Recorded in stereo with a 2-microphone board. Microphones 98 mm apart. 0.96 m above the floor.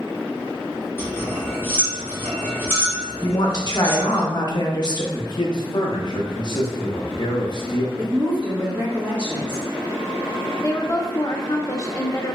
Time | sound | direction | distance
1.0 | cutlery clinking | 20° left (ahead or behind) | 1.8 m
3.2 | a woman speaking | 45° left (ahead or behind) | 0.8 m
5.1 | a man speaking | 45° left (ahead or behind) | 0.6 m
8.0 | a woman speaking | 20° right (ahead or behind) | 1.4 m
10.6 | a woman speaking | 35° left (ahead or behind) | 0.5 m